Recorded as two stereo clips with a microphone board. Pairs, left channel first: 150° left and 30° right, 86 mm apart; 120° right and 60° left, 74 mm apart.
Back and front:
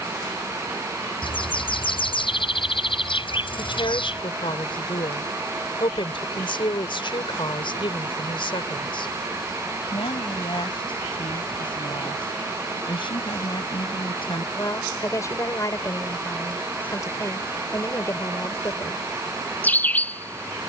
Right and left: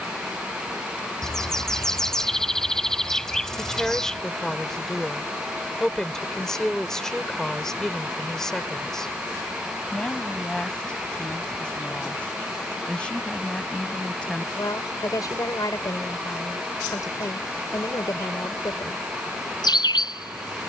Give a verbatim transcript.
He cherished the thought of the duel, hoping to conceal its true cause even from his seconds. Mary laughed Keith as he laughed, but she had not even attempted. Well, I guess you got a lot of opinion, Harry. Come to think, I knew you did hang out with Clifford.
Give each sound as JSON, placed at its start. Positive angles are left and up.
{"t": 1.2, "sound": "a bird", "azimuth_deg": 155}
{"t": 3.6, "sound": "a woman speaking", "azimuth_deg": 155}
{"t": 9.9, "sound": "a woman speaking", "azimuth_deg": 165}
{"t": 14.6, "sound": "a woman speaking", "azimuth_deg": -160}
{"t": 19.6, "sound": "a bird", "azimuth_deg": -140}